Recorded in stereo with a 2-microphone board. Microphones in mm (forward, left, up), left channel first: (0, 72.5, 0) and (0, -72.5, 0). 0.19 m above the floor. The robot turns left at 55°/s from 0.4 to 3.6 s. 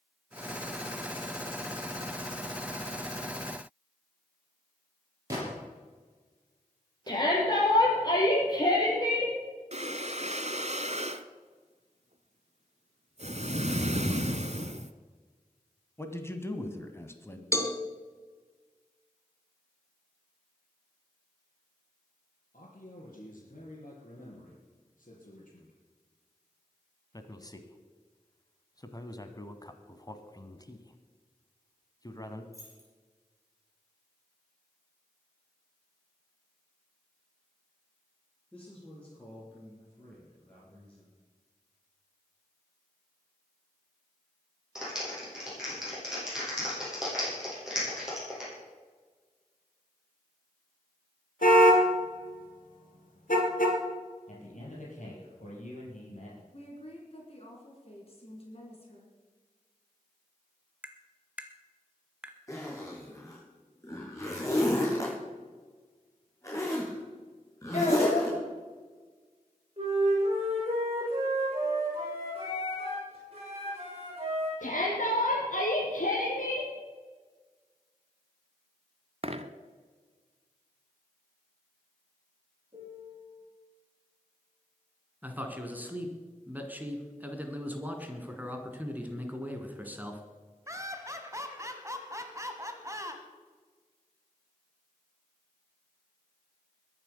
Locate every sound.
5.3 s a gunshot: 25° right (ahead or behind), 6 m
7.1 s a shout: 30° left (ahead or behind), 5 m
9.7 s breathing: 55° right (ahead or behind), 0.7 m
16.0 s a man speaking: 20° left (ahead or behind), 1.3 m
17.5 s a cowbell: 20° left (ahead or behind), 1.3 m
22.5 s a man speaking: 60° left (ahead or behind), 4 m
27.1 s a man speaking: 25° left (ahead or behind), 1.3 m
32.5 s keys jangling: 20° right (ahead or behind), 6 m
38.5 s a man speaking: 10° left (ahead or behind), 5 m
44.8 s a clap: 5° right (ahead or behind), 8 m
51.4 s a car horn: 75° left (ahead or behind), 2.5 m
54.3 s a man speaking: 60° left (ahead or behind), 5.5 m
56.5 s a woman speaking: 45° left (ahead or behind), 3 m
60.8 s tapping: 10° right (ahead or behind), 1.1 m
62.5 s a zipper: 20° left (ahead or behind), 4.5 m
67.7 s a child speaking: 50° left (ahead or behind), 5 m
69.8 s a flute: 40° right (ahead or behind), 6.5 m
74.6 s a shout: 65° left (ahead or behind), 2.5 m
79.2 s a dropped coin: 45° right (ahead or behind), 0.7 m
82.7 s a piano: 35° right (ahead or behind), 5.5 m
85.2 s a man speaking: 10° right (ahead or behind), 2 m
90.7 s laughter: 20° right (ahead or behind), 1.3 m